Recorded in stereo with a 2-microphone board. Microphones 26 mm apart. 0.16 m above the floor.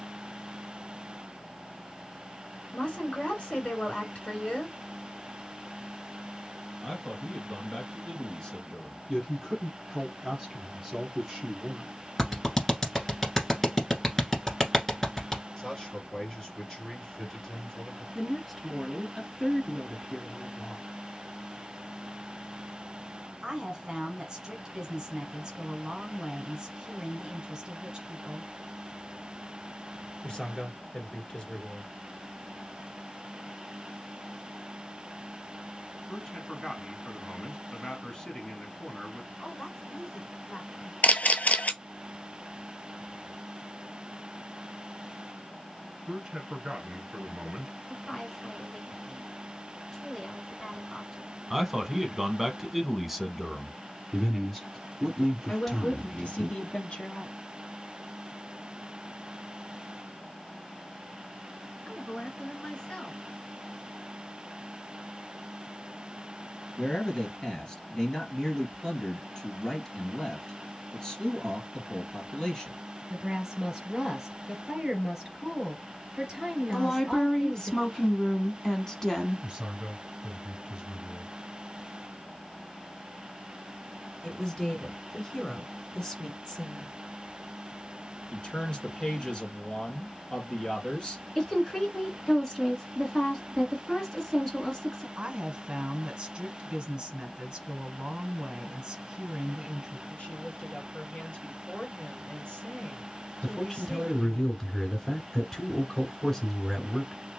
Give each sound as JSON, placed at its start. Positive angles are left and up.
{"t": 2.7, "sound": "a woman speaking", "side_deg": 50, "distance_m": 2.5}
{"t": 6.8, "sound": "a man speaking", "side_deg": 35, "distance_m": 2.5}
{"t": 9.1, "sound": "a man speaking", "side_deg": 0, "distance_m": 1.6}
{"t": 12.2, "sound": "a clap", "side_deg": 15, "distance_m": 1.6}
{"t": 15.6, "sound": "a man speaking", "side_deg": 15, "distance_m": 2.5}
{"t": 18.1, "sound": "a woman speaking", "side_deg": 0, "distance_m": 2.5}
{"t": 23.4, "sound": "a woman speaking", "side_deg": -25, "distance_m": 1.2}
{"t": 30.2, "sound": "a man speaking", "side_deg": 30, "distance_m": 2.0}
{"t": 36.1, "sound": "a man speaking", "side_deg": 25, "distance_m": 1.2}
{"t": 39.4, "sound": "a woman speaking", "side_deg": 25, "distance_m": 1.8}
{"t": 41.0, "sound": "a camera shutter", "side_deg": 80, "distance_m": 0.5}
{"t": 46.1, "sound": "a man speaking", "side_deg": -30, "distance_m": 1.3}
{"t": 47.9, "sound": "a woman speaking", "side_deg": 15, "distance_m": 1.8}
{"t": 51.5, "sound": "a man speaking", "side_deg": -5, "distance_m": 1.0}
{"t": 54.1, "sound": "a man speaking", "side_deg": 5, "distance_m": 2.5}
{"t": 55.5, "sound": "a woman speaking", "side_deg": 50, "distance_m": 1.7}
{"t": 61.8, "sound": "a woman speaking", "side_deg": 40, "distance_m": 1.8}
{"t": 66.8, "sound": "a man speaking", "side_deg": 30, "distance_m": 2.5}
{"t": 73.1, "sound": "a woman speaking", "side_deg": -20, "distance_m": 2.0}
{"t": 76.7, "sound": "a woman speaking", "side_deg": 25, "distance_m": 1.1}
{"t": 79.4, "sound": "a man speaking", "side_deg": -30, "distance_m": 2.0}
{"t": 84.2, "sound": "a woman speaking", "side_deg": 30, "distance_m": 1.7}
{"t": 88.3, "sound": "a man speaking", "side_deg": 35, "distance_m": 2.5}
{"t": 91.3, "sound": "a woman speaking", "side_deg": 15, "distance_m": 2.5}
{"t": 95.2, "sound": "a woman speaking", "side_deg": -30, "distance_m": 1.2}
{"t": 100.1, "sound": "a woman speaking", "side_deg": 50, "distance_m": 2.5}
{"t": 103.4, "sound": "a man speaking", "side_deg": 10, "distance_m": 1.6}